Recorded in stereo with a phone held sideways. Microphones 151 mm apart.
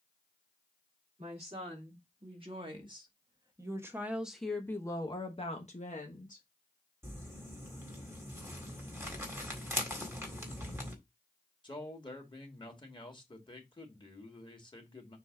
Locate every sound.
1.2 s a woman speaking: 45° right (ahead or behind), 3 m; by 6.5 s 60° left (ahead or behind), 1.5 m
7.0 s crumpling: 15° right (ahead or behind), 2.0 m
11.6 s a man speaking: 30° left (ahead or behind), 1.9 m